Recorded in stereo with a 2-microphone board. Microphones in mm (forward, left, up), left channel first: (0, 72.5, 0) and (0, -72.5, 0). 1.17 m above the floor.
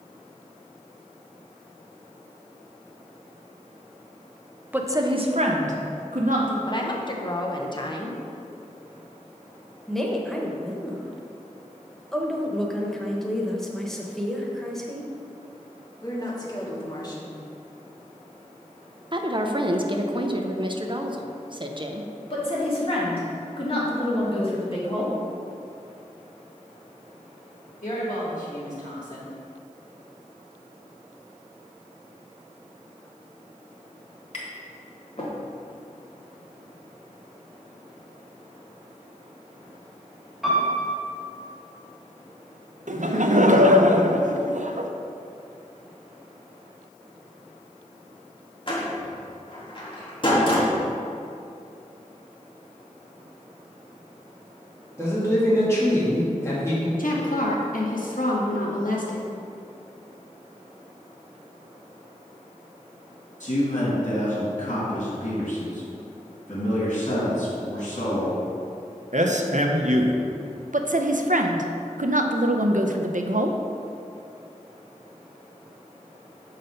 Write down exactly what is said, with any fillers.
But said his friend, could not. But I hope to grow in time. Nay, I will not. Oh, don't look unkindly, that's my Sophia, cries he. We're not skilled with Martian. How did our friends get acquainted with Mister Dalzell? Said Jane. But said his friend, could not the little one go through the big hole? Very well with you, Miss Thompson. Does it live in a tree and eat? Jack Clark and his throng are not molested. Two hundred thousand copies of Peterson's Familiar Sense or so. S M U. But said his friend, could not the little one go through the big hole?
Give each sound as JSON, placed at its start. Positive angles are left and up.
{"t": 4.7, "sound": "a woman speaking", "side_deg": -10, "distance_m": 0.7}
{"t": 6.7, "sound": "a woman speaking", "side_deg": 35, "distance_m": 0.8}
{"t": 9.9, "sound": "a woman speaking", "side_deg": 5, "distance_m": 0.9}
{"t": 16.0, "sound": "a woman speaking", "side_deg": 30, "distance_m": 1.7}
{"t": 19.1, "sound": "a woman speaking", "side_deg": -35, "distance_m": 0.6}
{"t": 22.3, "sound": "a woman speaking", "side_deg": 40, "distance_m": 1.8}
{"t": 27.8, "sound": "a woman speaking", "side_deg": 70, "distance_m": 1.7}
{"t": 34.3, "sound": "tapping", "side_deg": 55, "distance_m": 1.3}
{"t": 40.4, "sound": "a piano", "side_deg": 0, "distance_m": 2.0}
{"t": 42.9, "sound": "laughter", "side_deg": -65, "distance_m": 0.6}
{"t": 48.7, "sound": "a door slam", "side_deg": 40, "distance_m": 1.4}
{"t": 55.0, "sound": "a man speaking", "side_deg": 20, "distance_m": 1.8}
{"t": 57.0, "sound": "a woman speaking", "side_deg": 90, "distance_m": 1.2}
{"t": 63.4, "sound": "a man speaking", "side_deg": 60, "distance_m": 2.5}
{"t": 69.1, "sound": "a man speaking", "side_deg": -60, "distance_m": 0.7}
{"t": 70.7, "sound": "a woman speaking", "side_deg": -75, "distance_m": 0.5}